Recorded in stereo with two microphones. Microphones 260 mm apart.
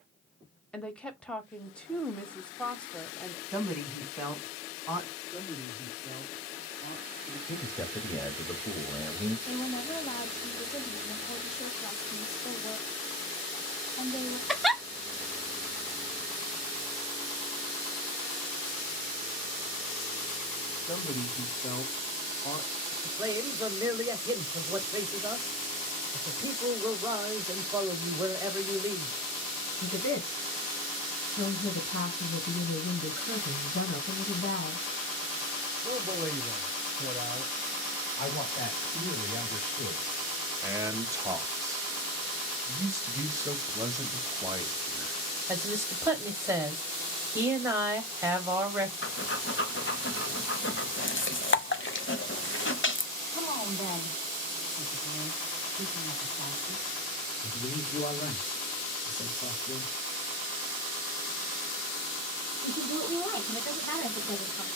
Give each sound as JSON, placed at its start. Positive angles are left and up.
{"t": 0.7, "sound": "a woman speaking", "side_deg": 5, "distance_m": 1.1}
{"t": 3.5, "sound": "a man speaking", "side_deg": -5, "distance_m": 2.5}
{"t": 5.3, "sound": "a man speaking", "side_deg": 25, "distance_m": 4.0}
{"t": 7.5, "sound": "a man speaking", "side_deg": 10, "distance_m": 0.9}
{"t": 9.5, "sound": "a woman speaking", "side_deg": 25, "distance_m": 1.4}
{"t": 14.5, "sound": "a giggle", "side_deg": 0, "distance_m": 0.7}
{"t": 20.9, "sound": "a man speaking", "side_deg": 25, "distance_m": 1.2}
{"t": 23.0, "sound": "a man speaking", "side_deg": -10, "distance_m": 1.1}
{"t": 29.8, "sound": "a woman speaking", "side_deg": 50, "distance_m": 2.0}
{"t": 35.8, "sound": "a man speaking", "side_deg": -35, "distance_m": 1.1}
{"t": 38.2, "sound": "a man speaking", "side_deg": 30, "distance_m": 3.0}
{"t": 40.6, "sound": "a man speaking", "side_deg": -10, "distance_m": 1.5}
{"t": 45.5, "sound": "a woman speaking", "side_deg": -10, "distance_m": 1.6}
{"t": 49.0, "sound": "breathing", "side_deg": 50, "distance_m": 0.8}
{"t": 53.3, "sound": "a woman speaking", "side_deg": 20, "distance_m": 3.5}
{"t": 57.4, "sound": "a man speaking", "side_deg": 30, "distance_m": 1.8}
{"t": 62.6, "sound": "a woman speaking", "side_deg": 10, "distance_m": 2.5}